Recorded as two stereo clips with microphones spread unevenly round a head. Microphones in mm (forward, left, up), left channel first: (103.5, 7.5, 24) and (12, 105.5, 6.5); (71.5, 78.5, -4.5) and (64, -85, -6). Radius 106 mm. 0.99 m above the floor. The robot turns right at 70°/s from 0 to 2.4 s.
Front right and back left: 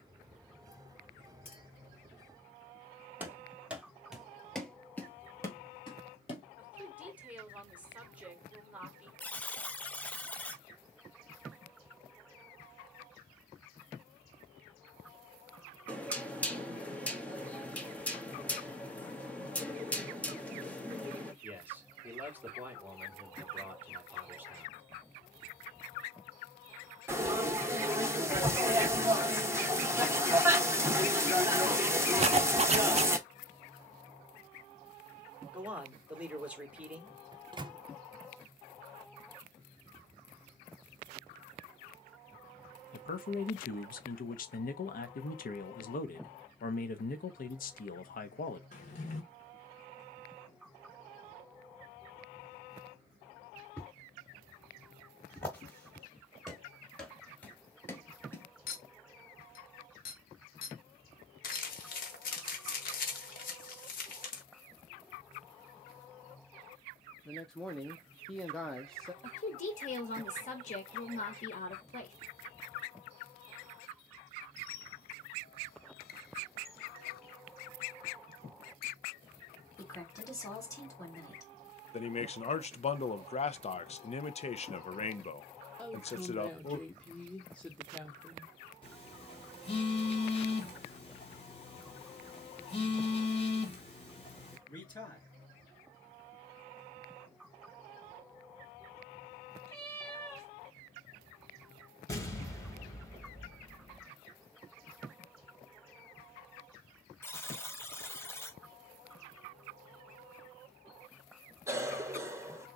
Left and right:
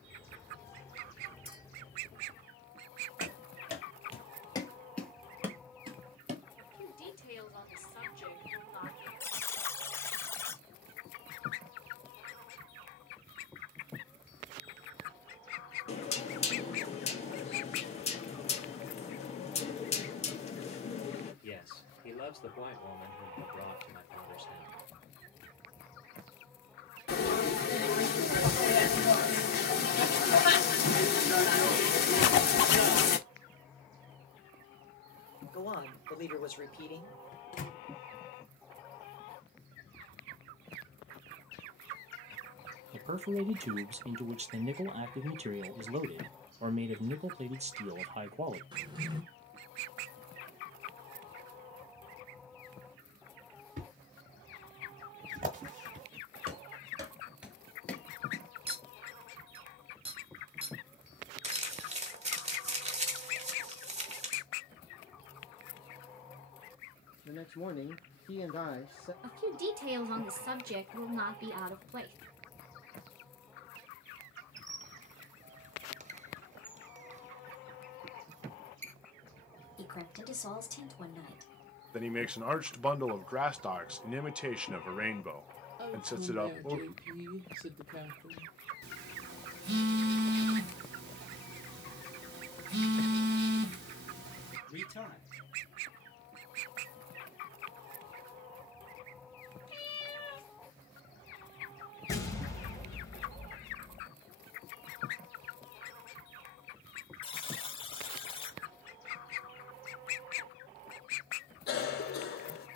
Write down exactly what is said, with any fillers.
Details on the subject will not be. Yes, he loves the white woman whom he brought to my father's house. Go on, the leader was repeating. The perforated tubes into which the nickel-active material is loaded are made of nickel-plated steel of high quality. The next morning, he and I set... A few details on the subject will not be out of place. He crept into Saul's tent one night. Then he makes an arched bundle of grass stalks in imitation of a rainbow, oh, and sets it up... There, J P, said the captain. Retie.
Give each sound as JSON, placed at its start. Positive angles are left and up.
{"t": 1.4, "sound": "a clink", "azimuth_deg": -40, "distance_m": 2.0}
{"t": 3.2, "sound": "running footsteps", "azimuth_deg": 55, "distance_m": 2.0}
{"t": 6.6, "sound": "a woman speaking", "azimuth_deg": 55, "distance_m": 2.5}
{"t": 9.2, "sound": "a buzzer", "azimuth_deg": 20, "distance_m": 0.7}
{"t": 15.9, "sound": "knocking", "azimuth_deg": 35, "distance_m": 1.4}
{"t": 21.4, "sound": "a man speaking", "azimuth_deg": 55, "distance_m": 2.0}
{"t": 27.1, "sound": "frying", "azimuth_deg": 60, "distance_m": 1.5}
{"t": 32.2, "sound": "a zipper", "azimuth_deg": 85, "distance_m": 0.7}
{"t": 35.5, "sound": "a man speaking", "azimuth_deg": 50, "distance_m": 2.0}
{"t": 37.3, "sound": "a microwave", "azimuth_deg": 105, "distance_m": 0.6}
{"t": 42.9, "sound": "a man speaking", "azimuth_deg": -50, "distance_m": 0.8}
{"t": 48.7, "sound": "a drawer", "azimuth_deg": -30, "distance_m": 1.2}
{"t": 53.8, "sound": "a thud", "azimuth_deg": -115, "distance_m": 1.0}
{"t": 56.5, "sound": "running footsteps", "azimuth_deg": -130, "distance_m": 1.2}
{"t": 58.7, "sound": "a clink", "azimuth_deg": -35, "distance_m": 1.3}
{"t": 61.4, "sound": "crumpling", "azimuth_deg": -45, "distance_m": 1.4}
{"t": 67.2, "sound": "a man speaking", "azimuth_deg": 45, "distance_m": 0.9}
{"t": 69.2, "sound": "a woman speaking", "azimuth_deg": -85, "distance_m": 1.1}
{"t": 74.6, "sound": "a squeak", "azimuth_deg": -40, "distance_m": 0.6}
{"t": 79.8, "sound": "a woman speaking", "azimuth_deg": 20, "distance_m": 3.0}
{"t": 81.9, "sound": "a man speaking", "azimuth_deg": -10, "distance_m": 0.7}
{"t": 85.8, "sound": "a woman speaking", "azimuth_deg": -135, "distance_m": 0.8}
{"t": 88.8, "sound": "a phone buzzing", "azimuth_deg": -105, "distance_m": 0.8}
{"t": 94.7, "sound": "a man speaking", "azimuth_deg": 15, "distance_m": 2.5}
{"t": 99.7, "sound": "a cat meowing", "azimuth_deg": 25, "distance_m": 2.5}
{"t": 102.1, "sound": "an explosion", "azimuth_deg": 15, "distance_m": 1.7}
{"t": 107.2, "sound": "a buzzer", "azimuth_deg": 30, "distance_m": 1.1}
{"t": 111.7, "sound": "a cough", "azimuth_deg": 65, "distance_m": 1.6}